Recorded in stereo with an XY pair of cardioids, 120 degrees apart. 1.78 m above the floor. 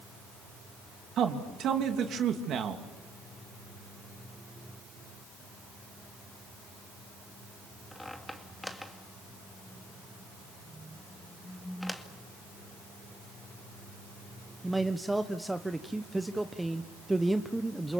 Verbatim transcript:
Come, tell me the truth now. He might himself have suffered acute physical pain through the imprudent absorption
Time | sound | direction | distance
1.2 | a man speaking | 60° right | 3 m
7.9 | a squeak | 10° left | 2.5 m
14.6 | a man speaking | 10° right | 1.1 m